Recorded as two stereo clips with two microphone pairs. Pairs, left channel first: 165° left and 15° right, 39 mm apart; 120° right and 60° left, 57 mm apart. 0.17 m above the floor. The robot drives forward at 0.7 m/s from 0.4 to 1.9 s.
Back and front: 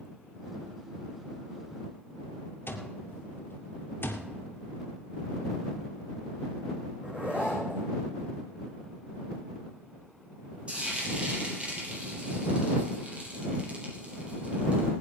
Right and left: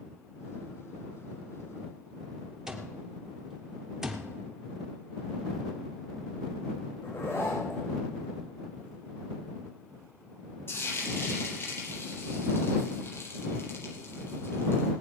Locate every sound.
2.7 s an alarm clock: 140° left, 2.0 m
7.0 s a zipper: 70° right, 6 m
10.7 s frying: 75° right, 5 m